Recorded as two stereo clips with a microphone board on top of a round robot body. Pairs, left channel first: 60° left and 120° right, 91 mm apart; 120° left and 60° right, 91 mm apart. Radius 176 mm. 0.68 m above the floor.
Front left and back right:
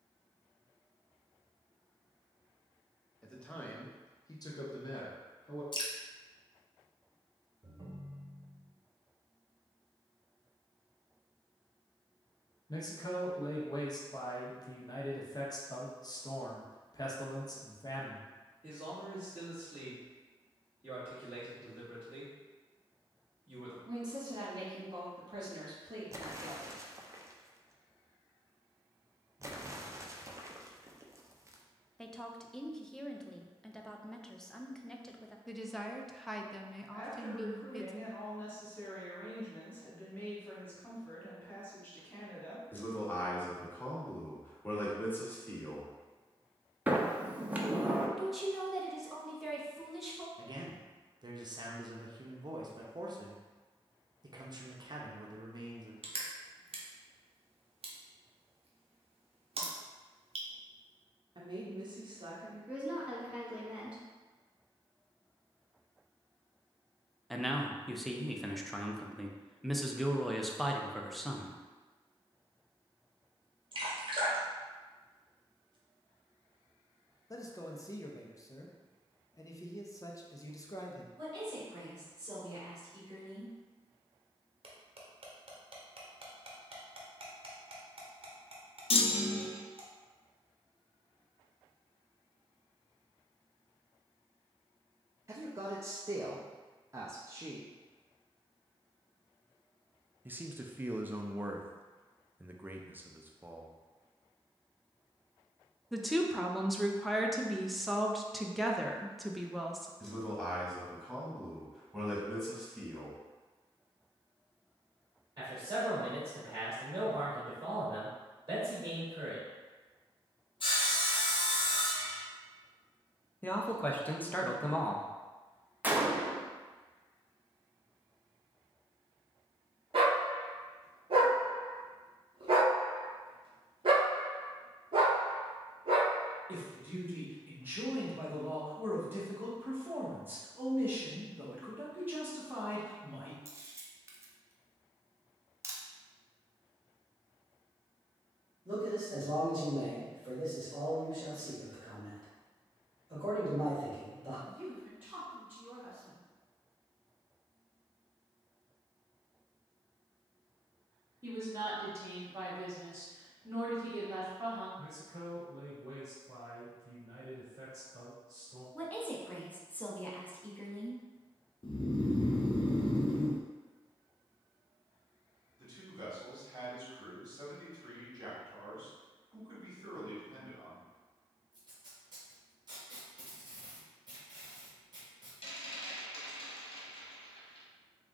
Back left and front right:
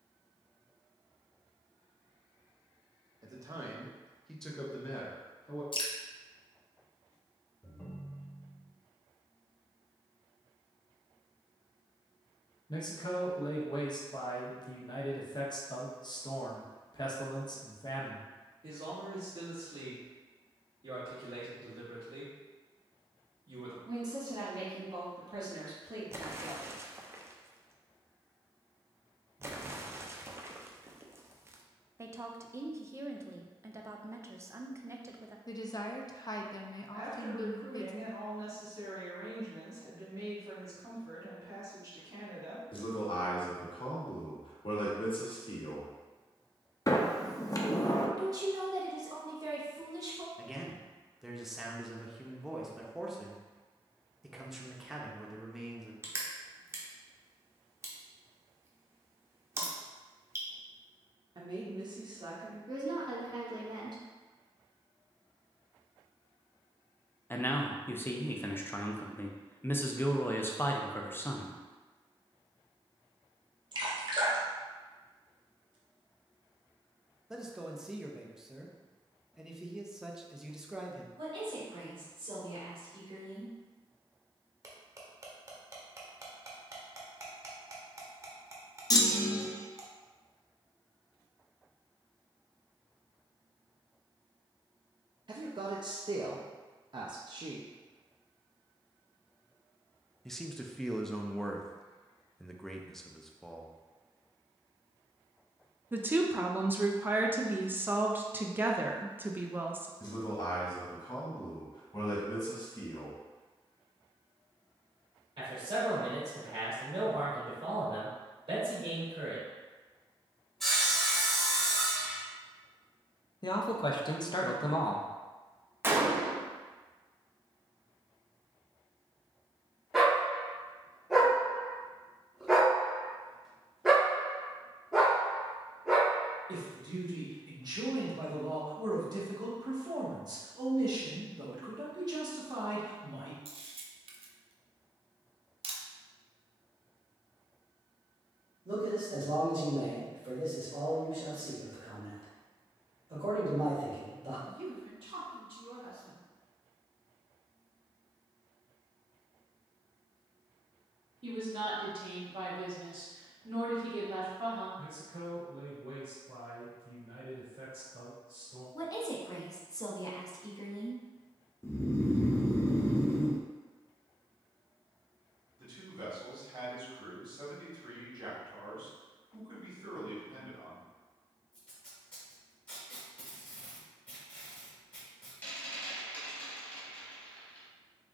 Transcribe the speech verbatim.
At the time, he took up the matter. However, Mexico lay waste by the united effects of storm, pestilence, and famine. His honor is still asleep, you articulated deliberately. You were the... We insisted on making both the prisoners plead not guilty. They talked incoherently and about matters unconnected with the... The desire to hide them may often be... After recruiting and all necessary arrangements had been made for his comfort and passage to Canada... His little eyes of the calm blue were like bits of steel. Don't you know that it is only very foolish folk? Again, there's a sound as of a human voice, but hoarser. It comes from the cabin where the remains of... I made Missy slacken. It was not unkindly meant. And now, you see, he finished triumphantly, Missus Gilroy is fighting for her son. Let us go and see your mayor, sir. And if he is such as you describe him. What is it, Grace? Sylvia asked eagerly. Have you got it still? Asked she. He seems to feel his own worth in the greatness of his fall. The two problems require to be solved together to be well solved. His little eyes of a calm blue were like bits of steel. After several minutes had passed and no harm had befallen them, Betsy gained courage. The awful question startled them all. If duty enjoined by the law were of difficult performance, omission, though it could not be justified, might... Look at us as long as you may, for this is all you shall see of the comment. According to my thinking, the... You've been talking to your husband. He was not detained by business, nor did he get left behind. Mexico laid waste by the united effects of storm. What is it, Grace? Sylvia asked eagerly. The two vessels had as crews seventy-three jack-tars who could be thoroughly depended on.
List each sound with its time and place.
3.2 s a man speaking: 25° right, 1.0 m; by 5.6 s 85° left, 1.2 m
5.7 s dripping: 95° left, 0.6 m
7.6 s a ringtone: 170° right, 0.8 m
12.7 s a man speaking: 95° left, 1.0 m
18.6 s a man speaking: 40° right, 1.9 m
23.9 s a woman speaking: 90° right, 1.9 m
26.1 s an explosion: 95° right, 0.7 m
32.0 s a woman speaking: 20° right, 0.6 m
35.5 s a woman speaking: 150° left, 0.6 m
36.9 s a woman speaking: 10° right, 1.6 m
42.7 s a man speaking: 130° left, 1.0 m
46.9 s a sliding door: 165° left, 0.6 m
48.2 s a woman speaking: 35° right, 1.3 m
50.4 s a man speaking: 145° right, 0.8 m
56.0 s crushing: 120° right, 0.7 m
61.4 s a woman speaking: 90° right, 1.0 m
62.7 s a woman speaking: 45° right, 1.3 m
67.3 s a man speaking: 150° left, 0.7 m
73.7 s dripping: 95° right, 1.1 m
77.3 s a man speaking: 20° left, 0.8 m
81.2 s a woman speaking: 75° right, 1.9 m
84.6 s cutlery clinking: 115° right, 0.8 m
88.9 s a clunk: 70° left, 0.6 m
95.3 s a man speaking: 70° right, 0.6 m
100.2 s a man speaking: 160° right, 0.6 m
105.9 s a woman speaking: 30° right, 0.7 m
110.0 s a man speaking: 150° left, 1.7 m
115.4 s a man speaking: 70° right, 2.0 m
120.6 s sawing: 35° left, 1.1 m
123.4 s a man speaking: 125° left, 0.7 m
125.8 s a gunshot: 80° right, 0.8 m
129.9 s a dog barking: 145° right, 0.5 m
136.5 s a man speaking: 60° right, 1.4 m
143.4 s a camera shutter: 60° right, 0.6 m
148.7 s a man speaking: 75° right, 1.7 m
154.5 s a woman speaking: 50° right, 1.9 m
161.2 s a woman speaking: 65° right, 1.7 m
164.8 s a man speaking: 70° right, 2.0 m
168.8 s a woman speaking: 125° left, 1.0 m
171.6 s snoring: 60° left, 0.7 m
175.6 s a man speaking: 80° right, 2.0 m
181.5 s tape being pulled: 165° right, 0.7 m
185.4 s a rattle: 50° left, 1.2 m